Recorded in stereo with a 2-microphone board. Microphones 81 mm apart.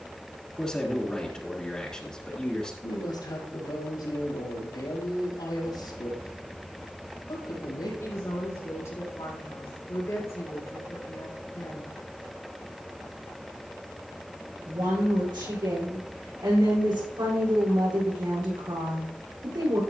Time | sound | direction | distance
0.6 | a man speaking | 10° left (ahead or behind) | 1.3 m
2.8 | a woman speaking | 55° left (ahead or behind) | 4 m
8.0 | a woman speaking | 35° left (ahead or behind) | 2.5 m
14.7 | a woman speaking | 65° right (ahead or behind) | 5 m